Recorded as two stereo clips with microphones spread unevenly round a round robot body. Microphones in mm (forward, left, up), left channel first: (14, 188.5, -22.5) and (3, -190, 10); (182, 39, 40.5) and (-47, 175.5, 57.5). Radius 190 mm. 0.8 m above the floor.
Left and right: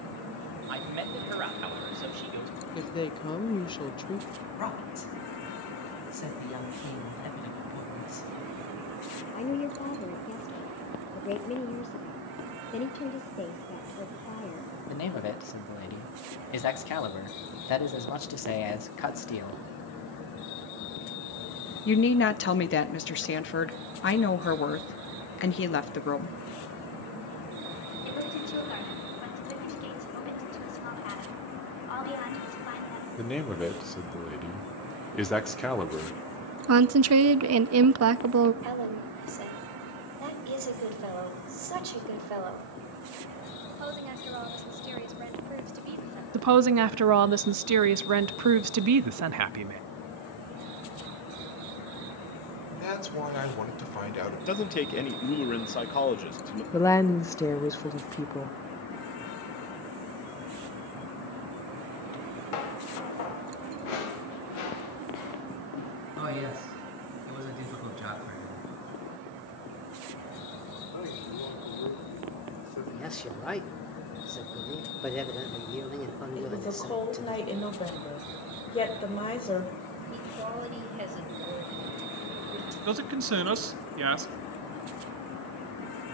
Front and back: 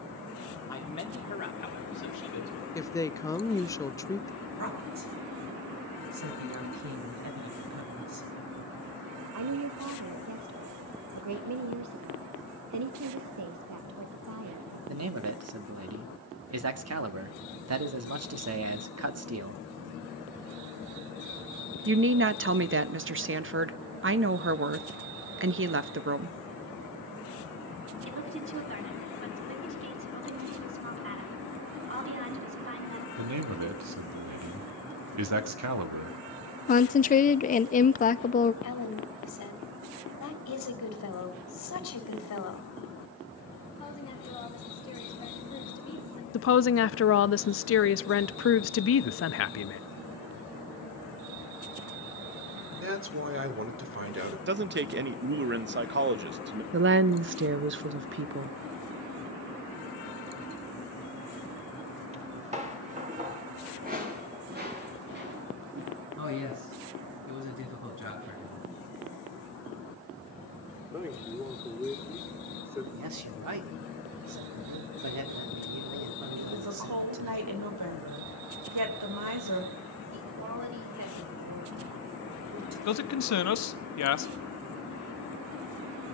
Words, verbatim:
I mended her up, however, so she goes. If they come, you shall treat them. Right, said the young king with evident repugnance. I knew your father at Easter, a great many years ago. Then he turned his face back toward the fire. The name of it, said the lady, is Excalibur. That is as much to say as cut steel. You need not tell me that, Mister Sandford. I know her worth. And he left the room. They were the two children. When the village gates opened into a small meadow, all the land was fine then. The name of it, said the lady, is Excalibur. Concentrated and implacable. Ellen, he said, that is a good fellow. Such a good fellow. Supposing after all this mysterious rent proves to be the Supposing after all this mysterious rent proves to be this unhappy man. That's why I wanted to find out. It doesn't take any Ulleran psychologist to know. The landing stair was full of people. Oh yes, it was a difficult job for him. Thank you, Uncle Wiggily, said the... Yes, you're right, said Wiggily, but evidently merely an unwilling It was a cold night in November, yet the miser... Equality has ignored him. Does it concern us? He asked.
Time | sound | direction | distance
0.7 | a man speaking | 110° right | 2 m
2.8 | a woman speaking | 30° left | 0.7 m
4.4 | a woman speaking | 130° left | 5.5 m
9.3 | a woman speaking | 160° left | 1.0 m
14.9 | a man speaking | 125° left | 1.8 m
21.9 | a woman speaking | 130° left | 1.1 m
28.1 | a woman speaking | 110° left | 7.5 m
33.2 | a man speaking | 175° left | 1.5 m
36.7 | a woman speaking | 60° right | 0.6 m
38.6 | a woman speaking | 70° right | 3 m
43.7 | a woman speaking | 105° right | 2 m
46.3 | a woman speaking | 50° right | 0.6 m
52.7 | a man speaking | 110° left | 3 m
54.5 | a man speaking | 135° left | 0.9 m
56.7 | a woman speaking | 160° left | 0.7 m
62.1 | footsteps | 85° left | 6 m
66.2 | a man speaking | 150° right | 6 m
70.9 | a man speaking | 65° left | 3 m
72.9 | a man speaking | 175° left | 1.8 m
76.4 | a woman speaking | 165° left | 3.5 m
80.1 | a woman speaking | 165° right | 3.5 m
82.8 | a man speaking | 35° right | 1.2 m